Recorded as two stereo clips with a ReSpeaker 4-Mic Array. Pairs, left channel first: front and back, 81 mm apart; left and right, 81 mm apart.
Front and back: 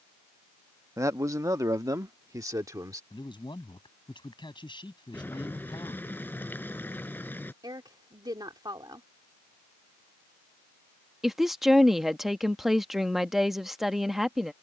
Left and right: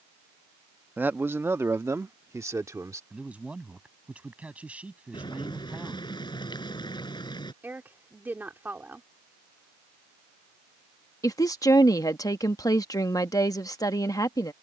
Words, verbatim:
That was another of them, he said to himself. There was one hook which would catch a sheepfish laying a pound. Eric did not follow. If this journey had taken place during my days of study and happiness,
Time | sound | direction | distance
1.0 | a man speaking | 145° right | ?
3.1 | a man speaking | 15° right | ?
5.1 | boiling | 65° left | ?
7.6 | a woman speaking | 155° right | ?
11.2 | a woman speaking | 95° left | ?